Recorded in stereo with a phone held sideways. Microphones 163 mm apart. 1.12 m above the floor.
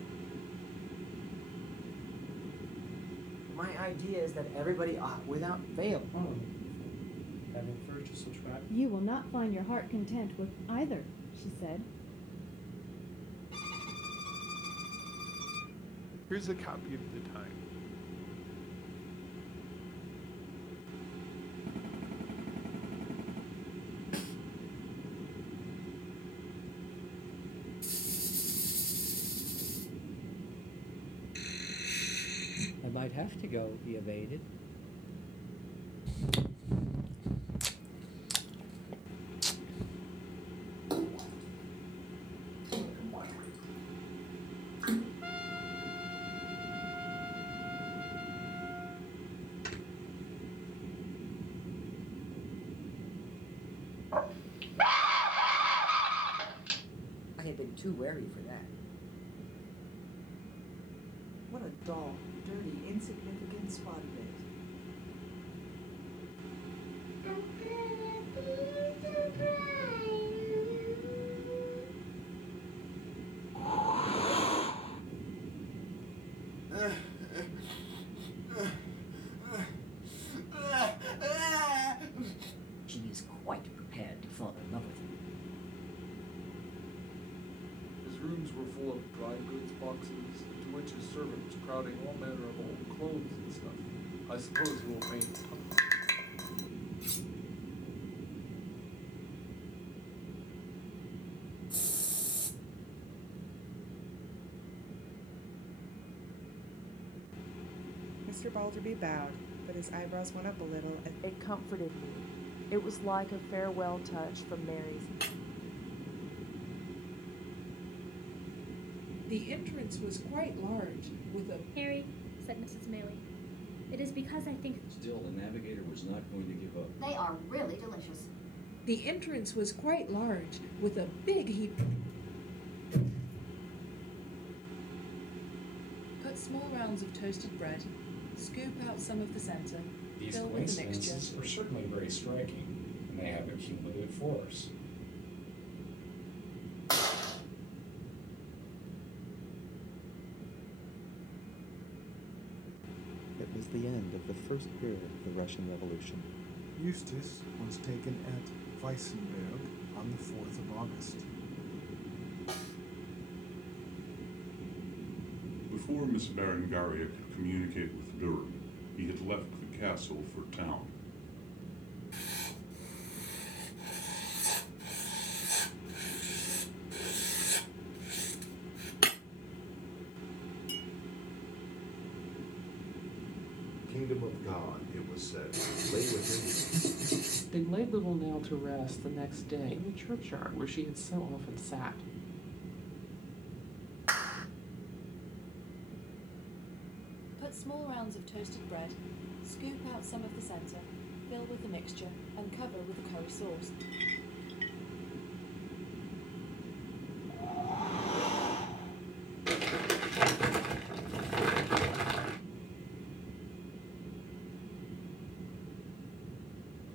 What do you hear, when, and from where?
3.5 s a man speaking: 10° right (ahead or behind), 2.5 m; by 6.0 s 30° right (ahead or behind), 1.3 m
6.1 s a man speaking: 60° left (ahead or behind), 1.8 m
8.7 s a woman speaking: 40° left (ahead or behind), 0.6 m
13.5 s a violin: 30° left (ahead or behind), 2.5 m
16.3 s a man speaking: centre (ahead or behind), 0.6 m
21.7 s a gunshot: 50° right (ahead or behind), 1.4 m
24.1 s a snare drum: 50° left (ahead or behind), 1.0 m
27.8 s a rattle: 55° left (ahead or behind), 2.5 m
31.4 s laughter: 70° left (ahead or behind), 0.9 m
32.8 s a man speaking: 45° left (ahead or behind), 0.6 m
36.1 s chewing: centre (ahead or behind), 0.8 m
40.9 s a splash: 25° right (ahead or behind), 0.9 m
45.2 s a trumpet: 10° right (ahead or behind), 0.8 m
49.6 s snoring: 60° left (ahead or behind), 2.5 m
54.1 s a scream: 5° right (ahead or behind), 3 m
57.4 s a man speaking: 25° left (ahead or behind), 1.2 m
61.5 s a woman speaking: 15° right (ahead or behind), 2 m
67.2 s singing: 55° right (ahead or behind), 2.5 m
73.5 s a whoosh: 35° left (ahead or behind), 0.7 m
76.7 s crying: 30° right (ahead or behind), 1.5 m
82.9 s a man speaking: 5° left (ahead or behind), 1.5 m
88.0 s a man speaking: centre (ahead or behind), 2.5 m
94.5 s dripping: 20° left (ahead or behind), 0.6 m
97.0 s cutlery clinking: 75° left (ahead or behind), 1.9 m
101.7 s a hiss: 30° left (ahead or behind), 2.5 m
108.3 s a woman speaking: 55° right (ahead or behind), 0.7 m
111.2 s a woman speaking: 20° left (ahead or behind), 0.5 m
115.2 s breaking glass: 65° left (ahead or behind), 2 m
119.3 s a woman speaking: 55° right (ahead or behind), 1.4 m
121.8 s a woman speaking: 65° right (ahead or behind), 1.1 m
124.9 s a man speaking: 60° left (ahead or behind), 1.7 m
127.0 s a woman speaking: 20° left (ahead or behind), 3.5 m
128.9 s a woman speaking: 65° left (ahead or behind), 0.8 m
131.8 s a thud: 60° left (ahead or behind), 2.5 m
136.2 s a woman speaking: 65° left (ahead or behind), 1.0 m
140.2 s a man speaking: 50° left (ahead or behind), 3 m
146.9 s a gunshot: 20° left (ahead or behind), 2.5 m
153.4 s a man speaking: 45° left (ahead or behind), 0.6 m
156.8 s a man speaking: 15° right (ahead or behind), 0.9 m
162.5 s a snare drum: 40° left (ahead or behind), 2 m
165.7 s a man speaking: 55° right (ahead or behind), 2.5 m
172.1 s writing: 75° left (ahead or behind), 1.9 m
179.0 s breaking glass: 60° left (ahead or behind), 1.2 m
180.7 s a clink: 65° left (ahead or behind), 3.5 m
183.9 s a man speaking: 20° left (ahead or behind), 3 m
185.5 s scissors: 60° right (ahead or behind), 2.0 m
187.5 s a woman speaking: 5° left (ahead or behind), 2.0 m
194.1 s a clap: 10° right (ahead or behind), 1.1 m
197.4 s a woman speaking: 35° left (ahead or behind), 1.3 m
203.8 s a clink: 40° right (ahead or behind), 0.6 m
207.3 s a whoosh: 35° left (ahead or behind), 1.4 m
209.5 s crumpling: centre (ahead or behind), 2.5 m